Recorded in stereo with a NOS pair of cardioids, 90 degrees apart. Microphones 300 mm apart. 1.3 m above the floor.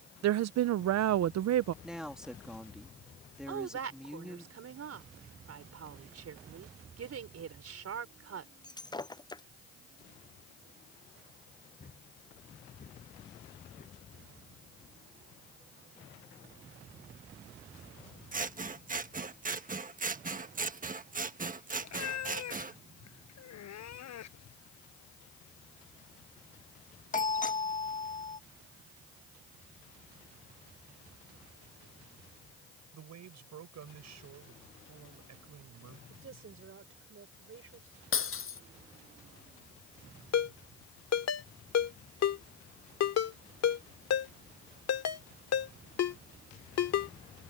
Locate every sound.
0.2 s a woman speaking: 60° right
1.8 s a woman speaking: straight ahead
3.5 s a woman speaking: 55° right
8.6 s breaking glass: 15° left
11.8 s a thud: 30° left
18.3 s scissors: 25° right
21.8 s a cat meowing: 65° left
27.1 s a doorbell: 25° left
32.9 s a man speaking: 65° right
36.1 s a woman speaking: 45° right
38.1 s breaking glass: 45° left
40.3 s a ringtone: 60° left